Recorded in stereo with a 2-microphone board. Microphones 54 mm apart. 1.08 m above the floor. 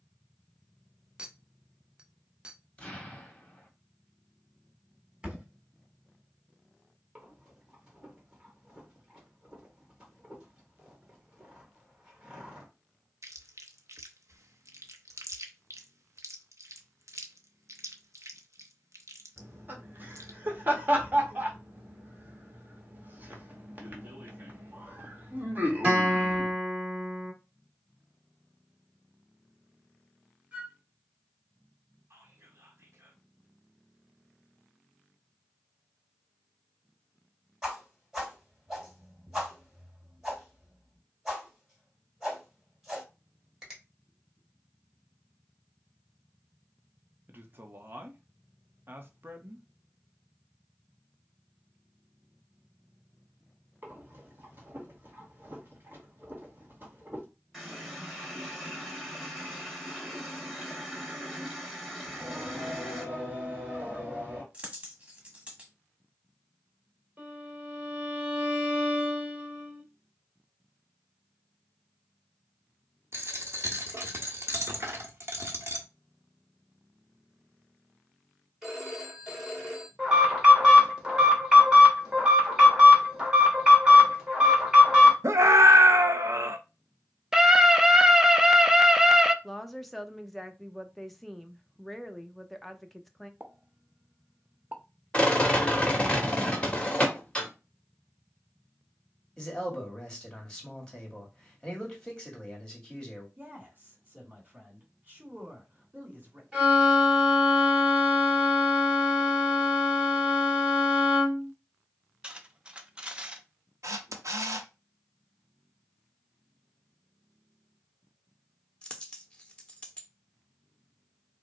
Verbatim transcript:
It is a lie? Asked Breton. Laws are seldom exactly what they seem, rarely what their advocates claim. His elbow rested on a small table, and he looked fixedly at his accuser. Yes, said my friend. Sure, Lily is right.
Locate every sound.
1.2 s a clink: 20° right (ahead or behind), 0.5 m
2.8 s an explosion: 25° left (ahead or behind), 1.5 m
5.2 s a thud: 20° right (ahead or behind), 2 m
7.2 s breathing: 15° right (ahead or behind), 1.8 m
13.2 s chewing: 65° right (ahead or behind), 0.7 m
19.4 s laughter: 40° right (ahead or behind), 1.4 m
25.8 s a guitar: 25° right (ahead or behind), 2 m
30.5 s a flute: 25° right (ahead or behind), 1.5 m
32.1 s whispering: 50° right (ahead or behind), 1.1 m
37.6 s a whoosh: 10° right (ahead or behind), 2.5 m
43.6 s a finger snap: 10° right (ahead or behind), 1.9 m
47.3 s a man speaking: 45° right (ahead or behind), 0.8 m
53.8 s breathing: 40° right (ahead or behind), 2 m
57.5 s a running tap: 10° right (ahead or behind), 2.5 m
62.0 s singing: 25° right (ahead or behind), 2.5 m
64.5 s a dropped coin: 20° right (ahead or behind), 1.4 m
67.2 s a violin: 25° right (ahead or behind), 2.5 m
73.1 s a dropped coin: 50° right (ahead or behind), 1.1 m
78.6 s a phone ringing: 10° right (ahead or behind), 2.0 m
80.0 s an alarm: 15° right (ahead or behind), 1.8 m
85.2 s a scream: 65° right (ahead or behind), 0.5 m
87.3 s a scream: 10° right (ahead or behind), 0.5 m
89.4 s a woman speaking: centre (ahead or behind), 0.7 m
93.4 s a pop: 35° right (ahead or behind), 0.6 m
95.1 s a rattle: 25° left (ahead or behind), 1.0 m
99.4 s a man speaking: 15° left (ahead or behind), 2 m
103.4 s a man speaking: 35° right (ahead or behind), 2.5 m
106.5 s a violin: 5° right (ahead or behind), 2 m
112.2 s cutlery clinking: 20° right (ahead or behind), 0.6 m
113.8 s a camera shutter: 70° right (ahead or behind), 0.8 m
118.8 s a dropped coin: 20° left (ahead or behind), 0.7 m